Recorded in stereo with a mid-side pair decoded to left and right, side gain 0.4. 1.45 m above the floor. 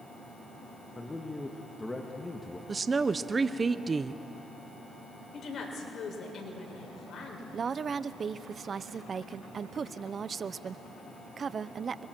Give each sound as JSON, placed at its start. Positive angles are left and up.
{"t": 1.0, "sound": "a man speaking", "azimuth_deg": 20, "distance_m": 1.8}
{"t": 2.7, "sound": "a woman speaking", "azimuth_deg": -35, "distance_m": 0.8}
{"t": 5.3, "sound": "a woman speaking", "azimuth_deg": 55, "distance_m": 6.5}
{"t": 7.5, "sound": "a woman speaking", "azimuth_deg": -50, "distance_m": 0.6}